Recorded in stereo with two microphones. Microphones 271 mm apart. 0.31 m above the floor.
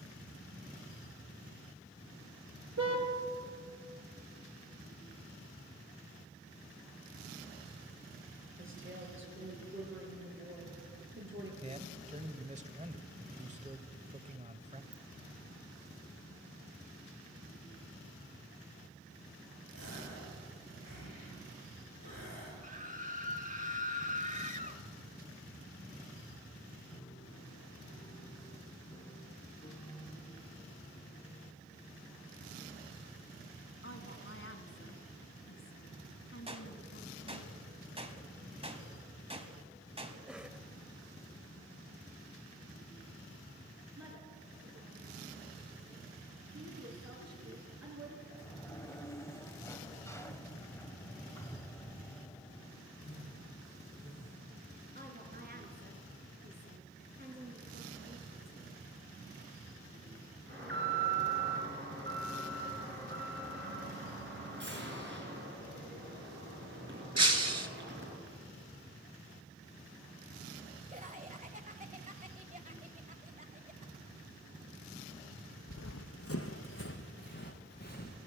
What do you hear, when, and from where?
2.8 s a car horn: 80° right, 2.5 m
8.6 s a woman speaking: 45° right (ahead or behind), 6 m
11.6 s a man speaking: 25° right (ahead or behind), 1.0 m
14.9 s a ringtone: 55° right (ahead or behind), 1.5 m
19.7 s a gasp: 55° left (ahead or behind), 8 m
22.6 s a scream: 30° right (ahead or behind), 1.1 m
26.9 s a piano: 15° left (ahead or behind), 4.5 m
33.8 s a woman speaking: 50° left (ahead or behind), 2.5 m
36.5 s a gunshot: 20° right (ahead or behind), 1.7 m
40.3 s a cough: 5° right (ahead or behind), 1.0 m
44.0 s a woman speaking: 65° right (ahead or behind), 6 m
48.3 s a sliding door: 10° left (ahead or behind), 1.4 m
53.0 s a whoosh: 5° right (ahead or behind), 5 m
55.0 s a woman speaking: 35° right (ahead or behind), 3.5 m
60.5 s an alarm: 40° right (ahead or behind), 6 m
67.2 s breaking glass: 75° right (ahead or behind), 1.5 m
70.9 s laughter: 30° right (ahead or behind), 1.3 m
75.7 s running footsteps: 75° left (ahead or behind), 1.0 m; by 78.2 s 35° left (ahead or behind), 3.5 m